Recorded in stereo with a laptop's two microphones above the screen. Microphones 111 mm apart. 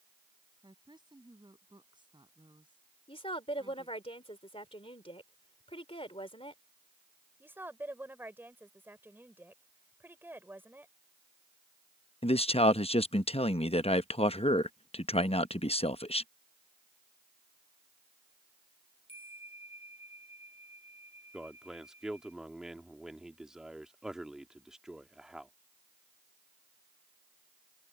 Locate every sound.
0.6 s a woman speaking: 45° right (ahead or behind)
3.1 s a woman speaking: 60° left (ahead or behind)
7.4 s a woman speaking: 20° right (ahead or behind)
12.2 s a man speaking: 65° left (ahead or behind)
19.1 s a bell: 70° left (ahead or behind)
21.3 s a man speaking: 5° right (ahead or behind)